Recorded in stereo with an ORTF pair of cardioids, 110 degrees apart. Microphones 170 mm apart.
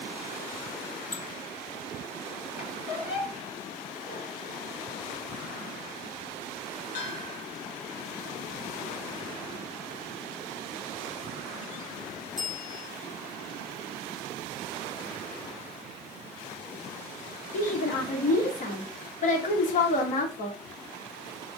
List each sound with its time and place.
1.1 s dishes clattering: 50° left, 0.9 m
2.6 s a squeak: 35° left, 1.7 m
7.0 s a bell: 60° left, 1.0 m
12.4 s a bell: straight ahead, 1.0 m
17.5 s a woman speaking: 50° left, 1.4 m